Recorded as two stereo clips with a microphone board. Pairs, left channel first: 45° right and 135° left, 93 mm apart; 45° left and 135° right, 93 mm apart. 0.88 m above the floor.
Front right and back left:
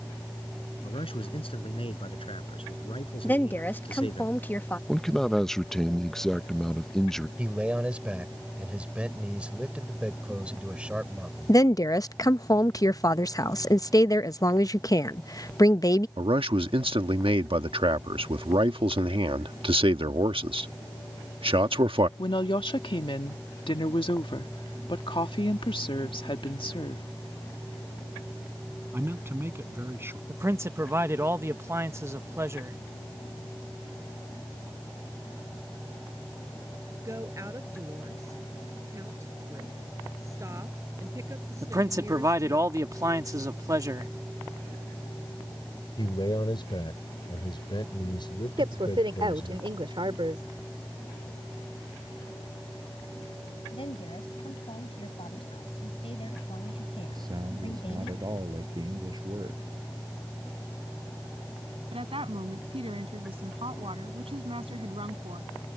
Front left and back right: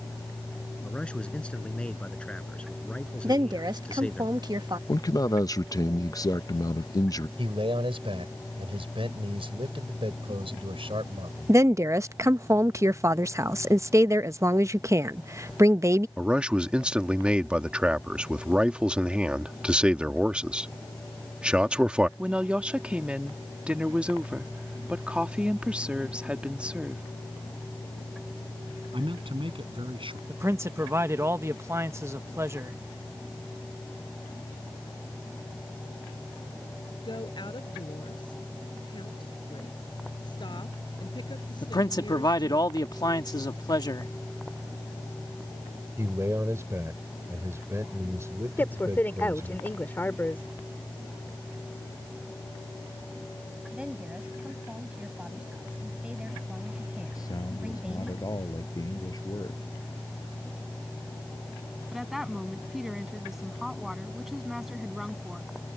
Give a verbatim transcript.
A rush was instantly made by the trappers with rifles. Then, dearest, come home to your father. One cannot ascertain the exact amount of injury. He lay on his back, and his bent knees lifted the bedclothes into a sharp muzzle. Then, dearest, come home to your father's house and stay there as long as you can. Bring baby. A rush was instantly made by the trappers with rifles in hand to save their horses. Shots were fired. When Alyosha came in, dinner was over, but coffee and preserves had been served. Enough to make it very short. The prince had provided all the appliances of pleasure. Go out of doors, count three, stop, and pick up the The prince had provided all the appliances of pleasure. He lay on his back, and his bent knees lifted. Ships were fitting out in English harbors. Then, dearest, come home to your father's house and stay there as long as you can. Sound is not at all like the English word. But at that moment, Peter entered with some hot water, which his master had rung for.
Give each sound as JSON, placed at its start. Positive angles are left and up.
{"t": 0.8, "sound": "a man speaking", "azimuth_deg": -35}
{"t": 3.2, "sound": "a woman speaking", "azimuth_deg": -110}
{"t": 4.9, "sound": "a man speaking", "azimuth_deg": 40}
{"t": 7.4, "sound": "a man speaking", "azimuth_deg": -145}
{"t": 11.5, "sound": "a woman speaking", "azimuth_deg": -85}
{"t": 16.2, "sound": "a man speaking", "azimuth_deg": 145}
{"t": 22.2, "sound": "a woman speaking", "azimuth_deg": -60}
{"t": 28.9, "sound": "a man speaking", "azimuth_deg": -160}
{"t": 30.3, "sound": "a man speaking", "azimuth_deg": 180}
{"t": 37.0, "sound": "a woman speaking", "azimuth_deg": 80}
{"t": 41.6, "sound": "a man speaking", "azimuth_deg": 85}
{"t": 46.0, "sound": "a man speaking", "azimuth_deg": -75}
{"t": 48.6, "sound": "a woman speaking", "azimuth_deg": 115}
{"t": 53.7, "sound": "a woman speaking", "azimuth_deg": -55}
{"t": 57.1, "sound": "a man speaking", "azimuth_deg": 95}
{"t": 61.9, "sound": "a woman speaking", "azimuth_deg": 140}